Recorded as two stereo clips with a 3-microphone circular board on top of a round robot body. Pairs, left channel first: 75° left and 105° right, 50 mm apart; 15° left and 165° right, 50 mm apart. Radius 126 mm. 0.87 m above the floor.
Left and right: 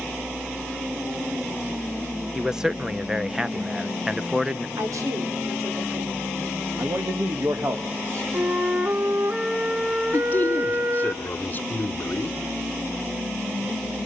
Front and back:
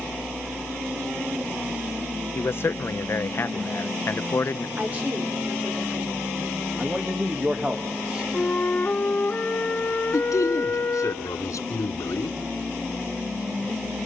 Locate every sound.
2.4 s a man speaking: 25° right, 1.0 m
4.8 s a woman speaking: 105° right, 3.5 m
6.8 s a man speaking: 100° right, 1.7 m
8.3 s a flute: 50° right, 1.4 m
10.1 s a man speaking: 20° left, 2.5 m